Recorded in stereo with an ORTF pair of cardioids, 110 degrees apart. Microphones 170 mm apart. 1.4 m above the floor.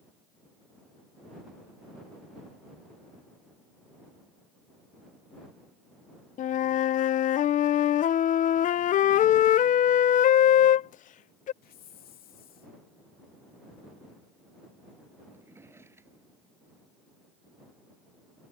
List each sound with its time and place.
6.4 s a flute: 50° left
11.6 s a hiss: 60° left
15.3 s a drawer: 15° right